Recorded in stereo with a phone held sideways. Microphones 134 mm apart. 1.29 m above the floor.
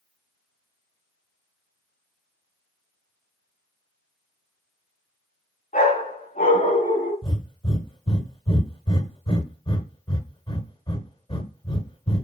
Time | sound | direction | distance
5.7 | a dog barking | 80° left | 4.5 m
7.2 | breathing | 40° left (ahead or behind) | 1.5 m